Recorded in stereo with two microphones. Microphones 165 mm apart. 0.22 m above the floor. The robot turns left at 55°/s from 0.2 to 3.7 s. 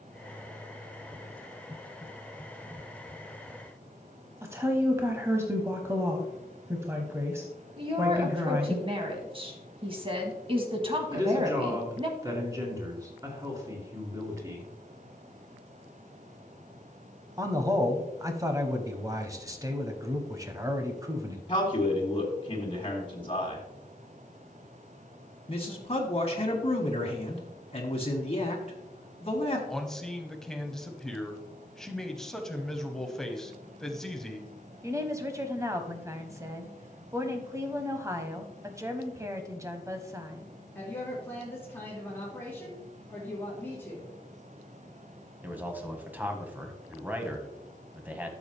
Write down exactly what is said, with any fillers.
"I'll tell you about her as we walk along," replied Grace, "Your wiping her approach eye. of marriage," he said, "is the talk It of is a Araby. job Ne- that engenders a healthy humility. On the whole, I thought I would be wise to stay with a group which had already proven it. A calculating look came into Harrington's eye. Missus Pugwash had a broom in her hand, and was in the act of laughing. On seeing the can disappear, she made such a miserable face that Zizi, "Your name is Richard Hanaud," McLaren said. "Born in Cleveland, Ohio, of German parentage on both sides." "Have you ever planned this kind of an operation, or do you want me to?" There was also a photographer and writer, but they had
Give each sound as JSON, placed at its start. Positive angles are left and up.
{"t": 4.4, "sound": "a woman speaking", "side_deg": -15, "distance_m": 1.0}
{"t": 7.8, "sound": "a woman speaking", "side_deg": -35, "distance_m": 1.6}
{"t": 11.1, "sound": "a woman speaking", "side_deg": -20, "distance_m": 2.5}
{"t": 17.4, "sound": "a man speaking", "side_deg": -20, "distance_m": 1.0}
{"t": 21.5, "sound": "a man speaking", "side_deg": 35, "distance_m": 1.8}
{"t": 25.5, "sound": "a man speaking", "side_deg": 40, "distance_m": 1.5}
{"t": 29.7, "sound": "a man speaking", "side_deg": 5, "distance_m": 1.0}
{"t": 34.8, "sound": "a woman speaking", "side_deg": -20, "distance_m": 0.9}
{"t": 40.8, "sound": "a woman speaking", "side_deg": 15, "distance_m": 2.5}
{"t": 45.4, "sound": "a man speaking", "side_deg": -10, "distance_m": 1.2}